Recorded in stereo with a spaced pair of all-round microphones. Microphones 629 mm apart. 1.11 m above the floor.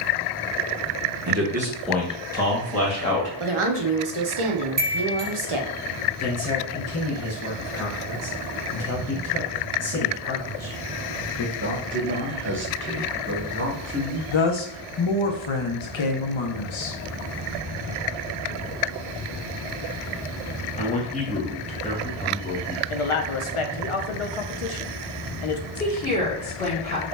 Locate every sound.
1.3 s a man speaking: 30° right (ahead or behind), 0.6 m; by 3.3 s 30° left (ahead or behind), 1.5 m
3.4 s a woman speaking: 55° right (ahead or behind), 0.6 m
4.8 s a chime: 30° right (ahead or behind), 0.9 m
6.2 s a man speaking: 25° left (ahead or behind), 0.5 m
11.6 s a man speaking: 20° right (ahead or behind), 0.7 m
14.3 s a woman speaking: 50° left (ahead or behind), 0.6 m
20.8 s a man speaking: 10° left (ahead or behind), 0.7 m
22.9 s a man speaking: 55° left (ahead or behind), 0.5 m
25.8 s a woman speaking: 70° left (ahead or behind), 1.5 m